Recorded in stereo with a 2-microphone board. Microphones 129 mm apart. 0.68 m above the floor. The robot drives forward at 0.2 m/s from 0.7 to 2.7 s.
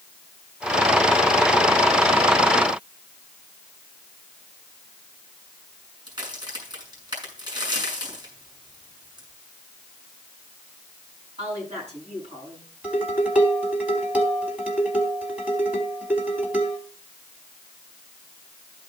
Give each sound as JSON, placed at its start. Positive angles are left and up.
{"t": 6.1, "sound": "a crack", "side_deg": -35, "distance_m": 6.5}
{"t": 11.4, "sound": "a woman speaking", "side_deg": -50, "distance_m": 8.5}
{"t": 12.8, "sound": "dishes clattering", "side_deg": -10, "distance_m": 3.5}